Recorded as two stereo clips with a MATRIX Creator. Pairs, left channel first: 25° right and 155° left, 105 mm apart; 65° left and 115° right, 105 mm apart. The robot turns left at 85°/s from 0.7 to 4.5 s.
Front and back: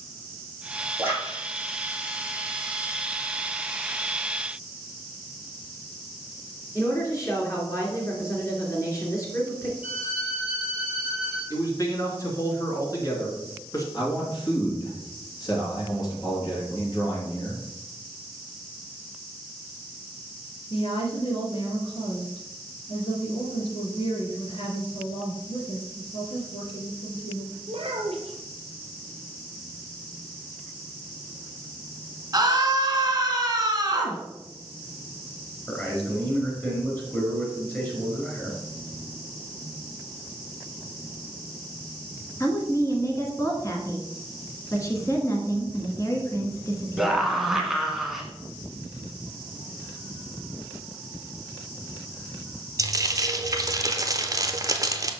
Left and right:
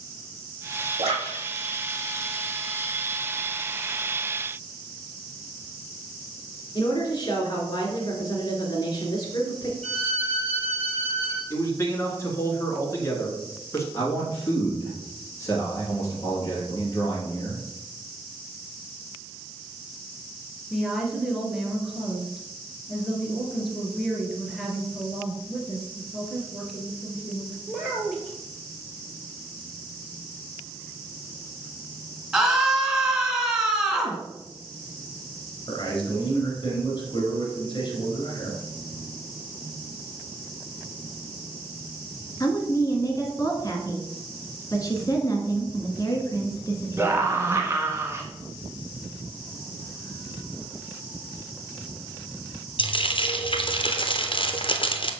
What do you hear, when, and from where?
1.0 s a splash: 130° right, 3.5 m; by 3.1 s 50° left, 3.5 m
6.8 s a woman speaking: 30° left, 2.5 m
9.8 s a violin: 20° right, 3 m
11.5 s a man speaking: 20° left, 1.8 m
13.9 s a man speaking: 10° left, 2.5 m
20.7 s a woman speaking: 25° right, 2 m
27.7 s a child speaking: 170° left, 1.3 m
32.3 s a scream: 165° left, 1.9 m
35.7 s a man speaking: 45° left, 2.5 m
42.4 s a woman speaking: 25° left, 1.4 m
47.0 s a scream: 120° right, 1.1 m
52.8 s frying: 100° left, 0.8 m